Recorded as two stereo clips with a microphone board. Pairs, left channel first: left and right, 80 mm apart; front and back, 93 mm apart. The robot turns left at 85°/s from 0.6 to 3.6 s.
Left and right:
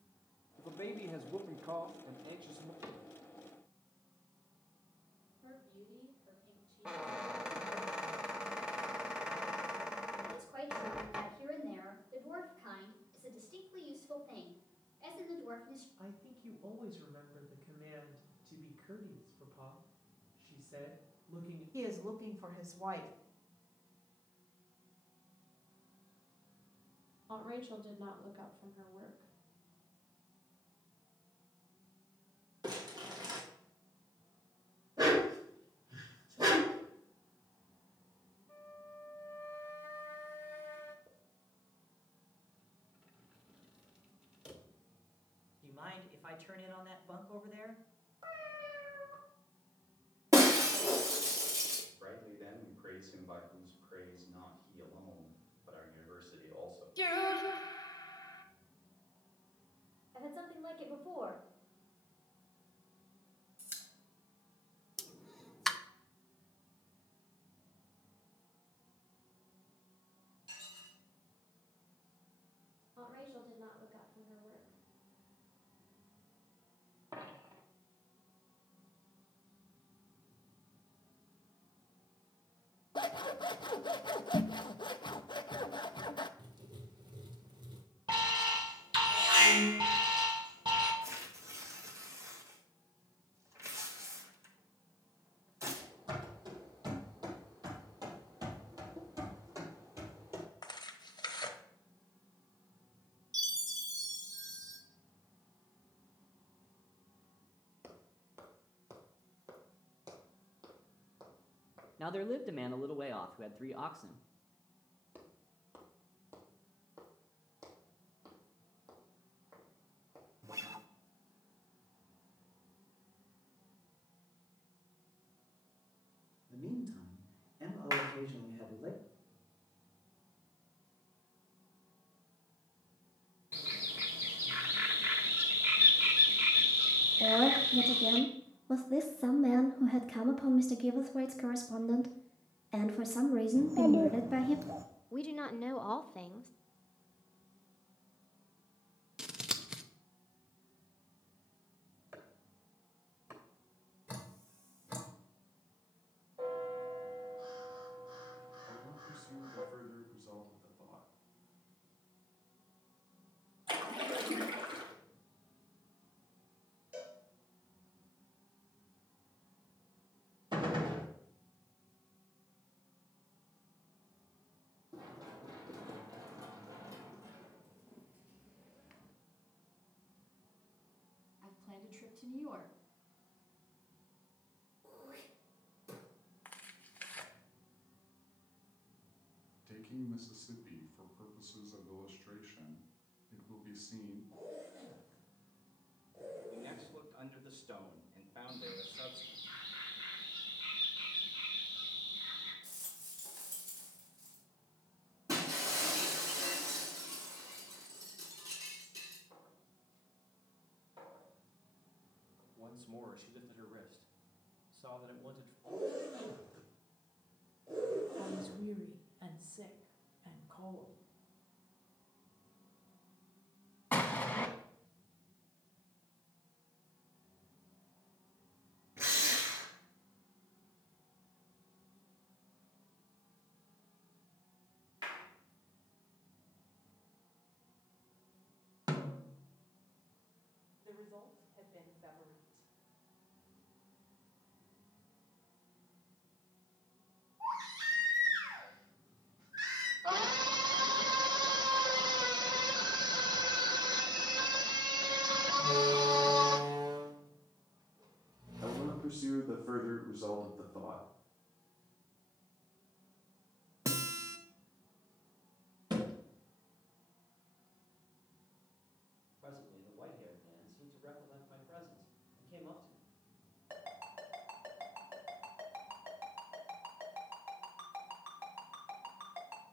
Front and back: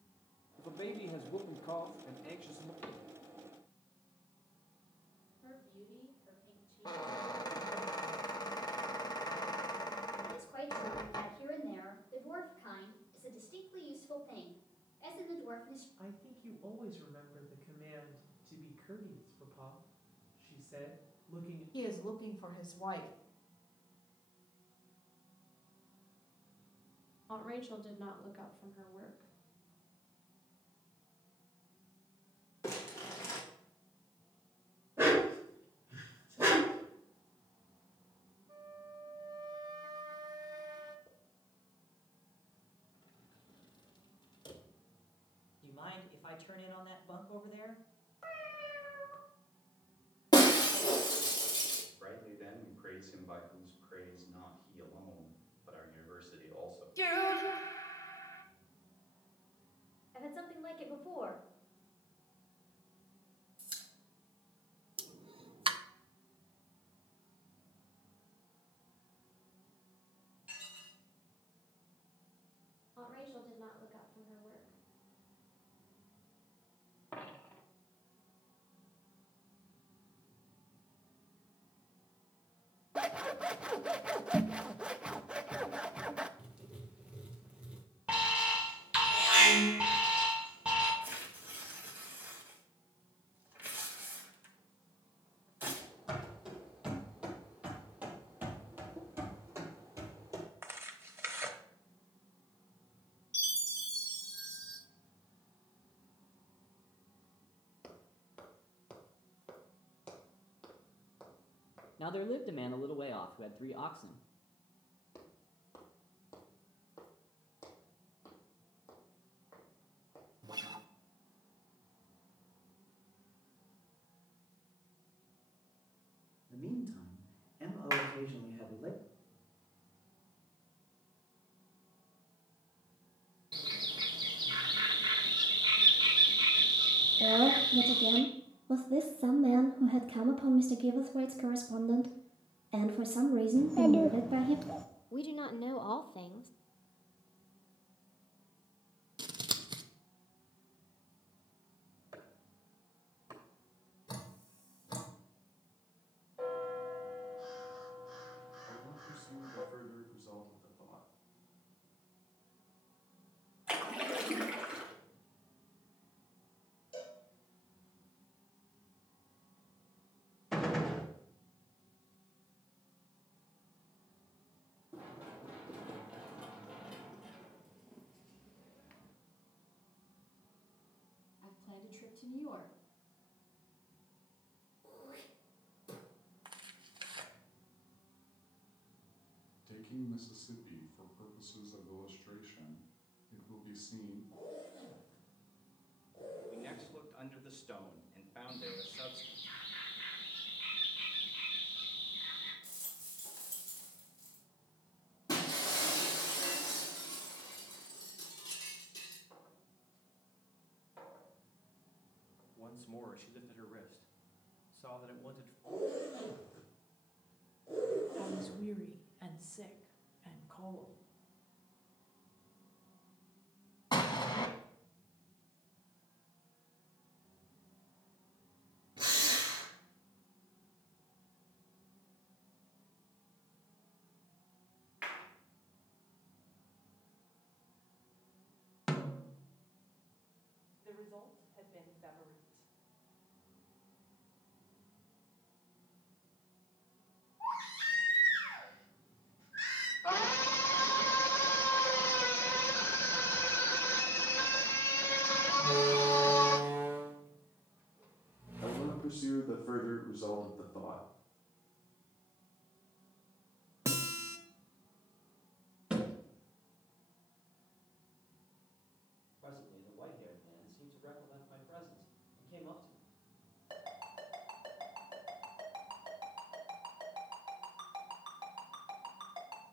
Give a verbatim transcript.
If a baby has whooping cough and anxious emotions. Her beauty for pink cheeks. It is quite true that here and there, the dwarf kind is a distinctly useful thing, as in the dwarfness. I think you always remember the command to be courteous, Papa, she said, looking. He is looking for his wife. Aunt Rachel did not look up from her work. You mind if I turn in on that bunk over there? Rightly then, we praise him by whose praise not he alone, but our university also. Dude! I've had something like it before. Aunt Rachel did not look up from her work. Now there lived a man a little way off who had three oxen. In the meantime, Emma occasionally had a leg. Or, yet again, was this some man who had come upon Mister Gilverthwaite's correspondent, and for some reason been murdered by him? We do not know all things. I won't pursue the further result of the thought. Planned a trip to New York. Taking Mississippi for purposes of illustration, it will be seen. We next looked under the stone and found there a substance. Once more, she lifted her wrist, saw that it wanted. I was weary and sick and cold. The result had been Favourite. I want to pursue the further result of the thought. Presently, the white-haired man seemed to recollect my presence and came up to me.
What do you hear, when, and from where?
0.6 s a man speaking: 65° left, 0.7 m; by 2.7 s 115° right, 0.7 m
2.8 s a cupboard door: 60° right, 1.4 m; by 3.0 s 75° right, 1.4 m
5.4 s a woman speaking: 65° right, 4 m
6.8 s a squeak: 15° right, 1.2 m
10.2 s a woman speaking: 60° right, 6 m
16.0 s a woman speaking: 105° right, 2.0 m
21.7 s a woman speaking: 40° right, 1.6 m
27.3 s a woman speaking: 90° right, 2.5 m
32.6 s crumpling: 60° right, 3 m
35.0 s a dog barking: 120° right, 3 m
38.5 s a flute: 145° left, 1.1 m
41.1 s a drawer: 15° right, 1.7 m
45.6 s a man speaking: 25° right, 2 m
48.2 s a cat meowing: 85° right, 3 m
50.3 s breaking glass: 45° right, 3 m
52.0 s a man speaking: 100° right, 5.5 m
57.0 s singing: 55° left, 1.0 m
60.1 s a woman speaking: 85° right, 6 m
63.6 s a pop: 150° right, 2 m
65.0 s a pop: 175° left, 0.6 m
70.5 s dishes clattering: 105° right, 3 m
73.0 s a woman speaking: 95° right, 2 m
77.1 s a dropped coin: 65° right, 1.7 m
83.0 s scissors: 100° left, 0.6 m
86.4 s writing: 105° right, 1.3 m
88.1 s an alarm: 105° right, 4 m
91.0 s tearing paper: 120° right, 1.9 m
95.6 s running footsteps: 95° right, 4 m; by 100.4 s 140° right, 3 m
100.6 s tearing paper: 115° left, 1.1 m
103.3 s a chime: 130° right, 2 m
107.8 s footsteps: 65° right, 1.8 m; by 111.9 s 85° right, 3.5 m
112.0 s a man speaking: 5° right, 0.6 m
115.2 s footsteps: 35° right, 2 m; by 120.3 s 60° right, 4.5 m
120.4 s a guitar: 135° right, 0.5 m
126.5 s a man speaking: 110° right, 4.5 m
127.9 s a clap: 130° right, 1.5 m
133.5 s a bird: 150° right, 1.4 m
137.2 s a woman speaking: straight behind, 0.8 m
143.6 s a child speaking: 80° right, 0.5 m
145.1 s a woman speaking: 15° left, 0.6 m
149.2 s scissors: 170° right, 0.7 m
152.1 s chopping: 145° right, 2.5 m
154.1 s dripping: 30° right, 2.5 m
156.4 s a bell: 95° right, 2.5 m
158.7 s a man speaking: 60° right, 6 m
163.7 s a splash: 100° right, 1.8 m
166.9 s a cowbell: 20° right, 3.5 m
170.5 s a gunshot: 85° right, 1.7 m
174.9 s running footsteps: 115° right, 3.5 m; by 179.1 s 5° left, 1.7 m
181.4 s a woman speaking: 15° right, 2.5 m
184.8 s throat clearing: 40° right, 3 m
186.4 s tearing paper: 160° left, 0.9 m
189.7 s a man speaking: 30° right, 3 m
194.3 s a zipper: 35° right, 3.5 m
196.5 s a man speaking: 85° right, 2 m
198.5 s a bird: 70° right, 3 m
202.6 s a rattle: 50° right, 4 m
205.3 s breaking glass: 45° right, 3 m
209.3 s a clink: 105° right, 5 m
212.6 s a man speaking: 70° right, 1.7 m
215.6 s a zipper: 60° right, 5 m
218.2 s a woman speaking: 85° right, 1.9 m
223.9 s an explosion: 25° left, 1.4 m
229.0 s a drill: 145° right, 3.5 m
235.0 s a clap: 105° right, 3.5 m
238.9 s a snare drum: 85° right, 1.4 m
240.8 s a woman speaking: 105° right, 5 m
247.4 s a baby crying: 60° right, 5 m
250.0 s a scream: 65° right, 1.5 m
255.6 s a door slam: 115° right, 1.3 m
258.6 s a man speaking: 50° right, 2.5 m
263.9 s a guitar: 130° right, 1.0 m
265.9 s a thud: 100° right, 3 m
269.4 s a man speaking: 45° right, 6.5 m
273.7 s a ringtone: 145° right, 2.5 m